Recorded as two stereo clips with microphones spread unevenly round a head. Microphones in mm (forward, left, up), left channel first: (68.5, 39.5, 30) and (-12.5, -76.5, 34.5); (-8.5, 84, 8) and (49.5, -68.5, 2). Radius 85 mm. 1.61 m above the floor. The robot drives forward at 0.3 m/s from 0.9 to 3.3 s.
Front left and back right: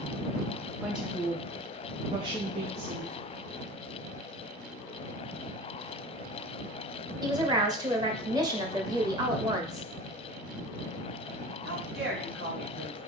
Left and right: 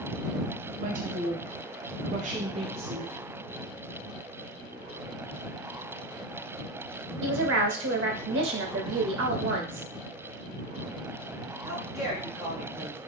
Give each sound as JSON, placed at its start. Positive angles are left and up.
{"t": 0.8, "sound": "a woman speaking", "azimuth_deg": -45, "distance_m": 0.7}
{"t": 7.2, "sound": "a woman speaking", "azimuth_deg": -60, "distance_m": 1.1}
{"t": 11.7, "sound": "a man speaking", "azimuth_deg": -140, "distance_m": 1.2}